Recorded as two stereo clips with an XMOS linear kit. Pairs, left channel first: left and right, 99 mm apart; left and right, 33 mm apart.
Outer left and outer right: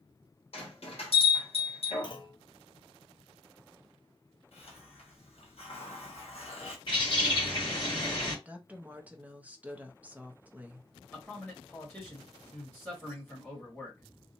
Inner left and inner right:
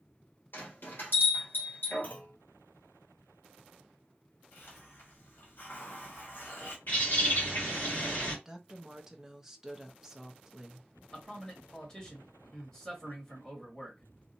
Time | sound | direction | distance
0.5 | a bell | 70° left (ahead or behind) | 1.2 m
2.0 | a clunk | 50° left (ahead or behind) | 0.5 m
4.5 | a hiss | 75° left (ahead or behind) | 1.1 m
6.9 | a bird | 55° left (ahead or behind) | 1.6 m
8.4 | a woman speaking | 15° right (ahead or behind) | 0.5 m
11.1 | a man speaking | 20° left (ahead or behind) | 1.4 m